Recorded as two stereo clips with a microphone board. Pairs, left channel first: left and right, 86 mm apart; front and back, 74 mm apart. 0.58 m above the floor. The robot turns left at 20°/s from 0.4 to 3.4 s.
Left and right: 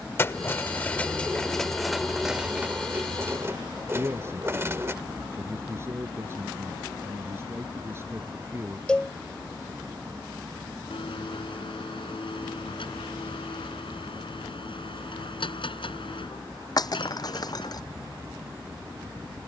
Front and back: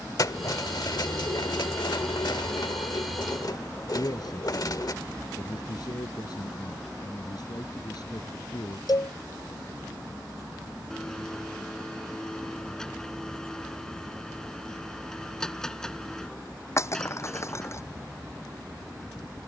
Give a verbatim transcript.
Yes, actually. If the preserve doesn't work, then it is right to disturb the field.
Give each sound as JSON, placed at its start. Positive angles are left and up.
{"t": 0.2, "sound": "keys jangling", "azimuth_deg": 30}
{"t": 3.9, "sound": "a man speaking", "azimuth_deg": -30}
{"t": 8.9, "sound": "a cowbell", "azimuth_deg": 10}
{"t": 10.9, "sound": "a blender", "azimuth_deg": 80}
{"t": 16.8, "sound": "breaking glass", "azimuth_deg": 50}